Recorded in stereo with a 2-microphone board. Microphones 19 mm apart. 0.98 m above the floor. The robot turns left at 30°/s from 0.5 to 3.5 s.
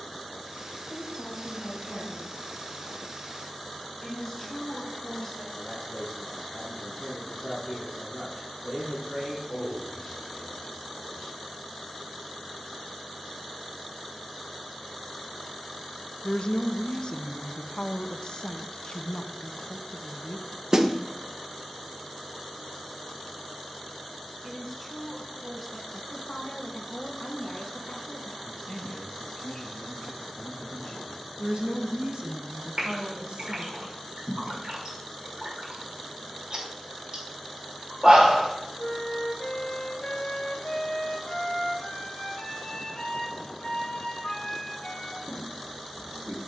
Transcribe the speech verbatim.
In this child concept of that place in that pattern, and here it's up here so much. But in the great old, there is no reason why the power of sight should not be cultivated. It is true, of course, that the Father with a whole unmarried capacity. There is no reason why the power of sight.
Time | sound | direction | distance
0.9 | a woman speaking | 90° left | 4 m
4.0 | a woman speaking | 25° left (ahead or behind) | 4.5 m
5.6 | a man speaking | 10° left (ahead or behind) | 2.5 m
9.5 | a man speaking | 50° left (ahead or behind) | 2.5 m
16.2 | a woman speaking | 50° left (ahead or behind) | 0.6 m
20.7 | a snare drum | 30° right (ahead or behind) | 0.7 m
24.4 | a woman speaking | 5° left (ahead or behind) | 0.7 m
26.1 | a woman speaking | 50° left (ahead or behind) | 1.2 m
28.4 | a man speaking | 45° left (ahead or behind) | 1.0 m
31.4 | a woman speaking | 60° right (ahead or behind) | 1.2 m
32.8 | a gasp | 45° right (ahead or behind) | 2.5 m
38.8 | a flute | 70° left (ahead or behind) | 1.4 m
45.2 | a squeak | 85° right | 4.5 m